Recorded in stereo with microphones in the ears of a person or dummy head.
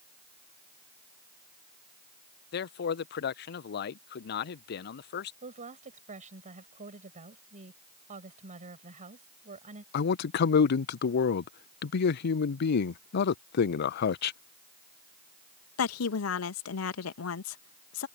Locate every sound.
2.5 s a man speaking: 55° left (ahead or behind)
5.4 s a woman speaking: 40° right (ahead or behind)
9.9 s a man speaking: 55° left (ahead or behind)
15.8 s a woman speaking: 80° left